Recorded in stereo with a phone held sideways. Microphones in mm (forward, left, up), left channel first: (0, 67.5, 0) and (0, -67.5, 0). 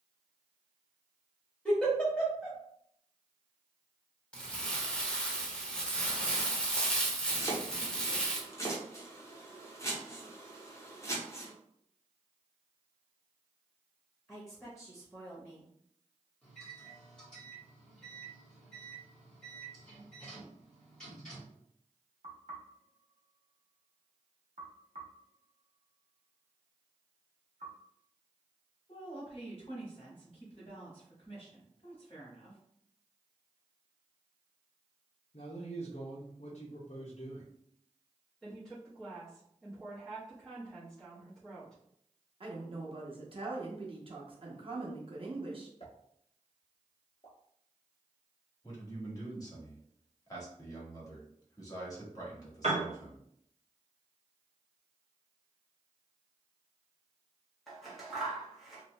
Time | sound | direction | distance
1.6 | a giggle | 10° left (ahead or behind) | 1.5 m
4.3 | crumpling | 5° left (ahead or behind) | 0.8 m
7.4 | chopping | 20° left (ahead or behind) | 0.8 m
14.3 | a woman speaking | centre (ahead or behind) | 0.8 m
16.4 | a microwave | 5° left (ahead or behind) | 1.5 m
22.2 | knocking | 65° right (ahead or behind) | 1.1 m
28.9 | a woman speaking | 45° left (ahead or behind) | 1.4 m
35.3 | a man speaking | 55° left (ahead or behind) | 0.5 m
38.4 | a woman speaking | 5° left (ahead or behind) | 1.1 m
42.4 | a woman speaking | 45° right (ahead or behind) | 0.9 m
45.8 | a pop | 45° left (ahead or behind) | 0.8 m
48.6 | a man speaking | 25° left (ahead or behind) | 1.2 m
52.6 | a piano | 60° right (ahead or behind) | 1.1 m
57.7 | scissors | centre (ahead or behind) | 1.0 m